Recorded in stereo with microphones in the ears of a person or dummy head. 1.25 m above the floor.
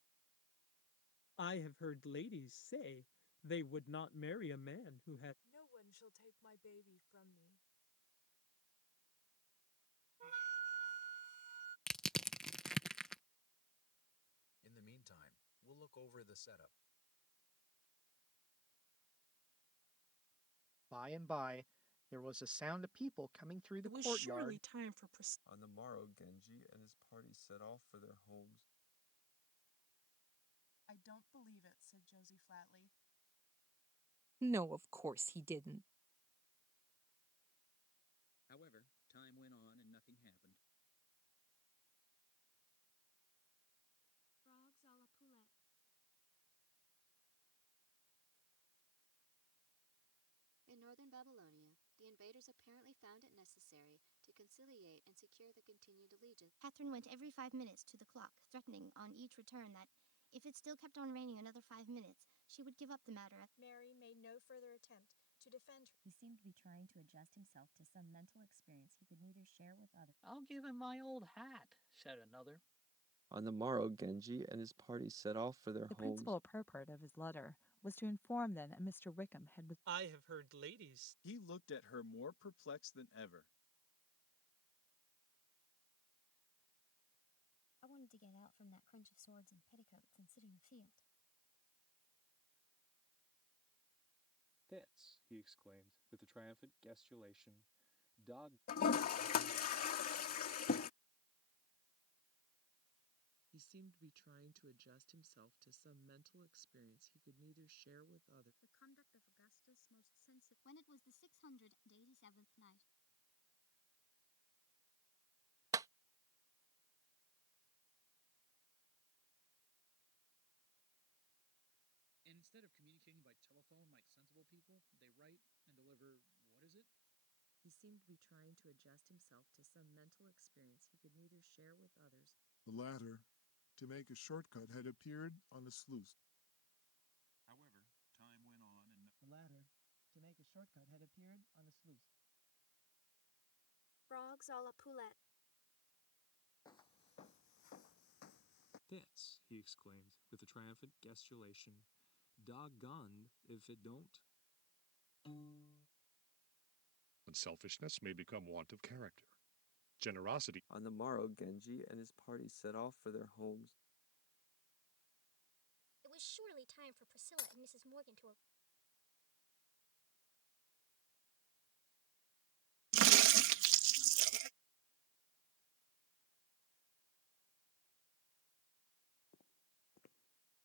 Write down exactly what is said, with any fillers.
I have heard ladies say they would not marry a man who had No one shall take my baby from me. In the meantime, we'll look over the setup. By and by, there was a sound of people coming through the courtyard. It was surely time for pres- On the morrow, Genji and his party set off for their homes. I don't believe it, said Josie flatly. No, of course he didn't. However, time went on and nothing happened. Frogs a la poulette. In northern Babylonia, the invaders apparently found it necessary to conciliate and secure the continued allegiance. Catherine went every five minutes to the clock, threatening on each return that, if it still kept on raining another five minutes, she would give up the matter. Mary made no further attempt to defend her. He seemed to be trying to adjust himself to some mental experience he could neither share with others. I'll give him my old hat, said another. On the morrow, Genji and his party set off for their the homes. The principal purport of his letter was to inform them that Mister Wickham had... With- I have heard ladies. He looked at her more perplexed than ever. I wanted to get out from that crunch of swords and petticoats and sit in the field. Fits, he exclaimed, with a triumphant gesticulation. Dog... He seemed to be trying to adjust himself to some mental experience he could neither share with others. The conduct of Augustus most sensitive. When it was the six hundred eighty-seventh night. And instead of communicating by telephone like sensible people, they write and deliver, what is it? He seemed to be trying to adjust himself to some mental experience he could neither share with others. The latter, to make a shortcut, had appeared on the sluice. However, time went on and... The latter, to make a shortcut, had appeared on the sluice. Frogs a la poulette. Fits, he exclaimed, with a triumphant gesticulation. Doggone if it don't. Unselfishness may become want of character. Generosity. On the morrow, Genji and his party set off for their homes. It was surely time for Priscilla and Missus Morgan to...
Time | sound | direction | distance
1.4 | a woman speaking | 55° left (ahead or behind) | ?
5.4 | a woman speaking | 75° left (ahead or behind) | ?
10.2 | a flute | 45° right (ahead or behind) | ?
11.9 | crushing | centre (ahead or behind) | ?
14.6 | a man speaking | 65° left (ahead or behind) | ?
20.9 | a man speaking | 5° right (ahead or behind) | ?
23.8 | a woman speaking | 65° right (ahead or behind) | ?
25.5 | a man speaking | 75° left (ahead or behind) | ?
30.9 | a woman speaking | 85° left | ?
34.4 | a woman speaking | 10° right (ahead or behind) | ?
38.5 | a man speaking | 60° left (ahead or behind) | ?
44.5 | a woman speaking | 40° left (ahead or behind) | ?
50.7 | a woman speaking | 85° right | ?
56.6 | a woman speaking | 90° right | ?
63.6 | a woman speaking | 75° left (ahead or behind) | ?
66.0 | a woman speaking | 50° right (ahead or behind) | ?
70.2 | a man speaking | 5° left (ahead or behind) | ?
73.3 | a man speaking | 15° right (ahead or behind) | ?
75.9 | a woman speaking | 5° left (ahead or behind) | ?
79.9 | a woman speaking | 70° right (ahead or behind) | ?
81.2 | a man speaking | 75° left (ahead or behind) | ?
87.8 | a woman speaking | 40° left (ahead or behind) | ?
94.7 | a man speaking | centre (ahead or behind) | ?
98.7 | a toilet flushing | 45° left (ahead or behind) | ?
103.5 | a woman speaking | 50° right (ahead or behind) | ?
108.6 | a woman speaking | 75° left (ahead or behind) | ?
110.7 | a woman speaking | 75° left (ahead or behind) | ?
115.7 | a clap | 20° right (ahead or behind) | ?
122.2 | a man speaking | 60° right (ahead or behind) | ?
127.6 | a woman speaking | 70° right (ahead or behind) | ?
132.7 | a man speaking | 85° left | ?
137.5 | a man speaking | 60° right (ahead or behind) | ?
139.2 | a man speaking | 70° right (ahead or behind) | ?
144.1 | a woman speaking | 60° left (ahead or behind) | ?
146.7 | footsteps | 20° left (ahead or behind) | ?
148.9 | a man speaking | 35° left (ahead or behind) | ?
155.2 | a piano | 25° left (ahead or behind) | ?
157.3 | a man speaking | 55° right (ahead or behind) | ?
160.7 | a man speaking | 50° left (ahead or behind) | ?
166.0 | a woman speaking | 60° right (ahead or behind) | ?
167.4 | a dropped coin | 20° left (ahead or behind) | ?
172.9 | a crack | 70° right (ahead or behind) | ?
179.3 | footsteps | 50° left (ahead or behind) | ?